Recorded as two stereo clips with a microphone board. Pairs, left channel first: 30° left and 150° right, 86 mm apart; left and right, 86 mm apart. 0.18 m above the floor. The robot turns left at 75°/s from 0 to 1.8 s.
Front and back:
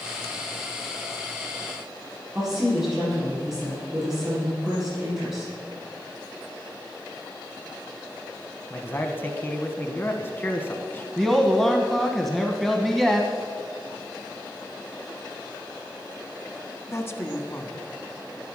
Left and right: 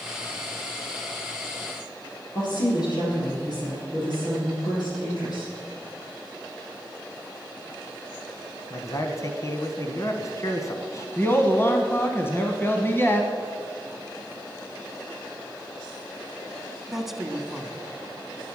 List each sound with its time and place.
2.4 s a woman speaking: 125° left, 6.5 m
8.7 s a man speaking: 80° left, 1.3 m
11.2 s a woman speaking: 115° left, 1.1 m
16.9 s a woman speaking: 5° right, 1.4 m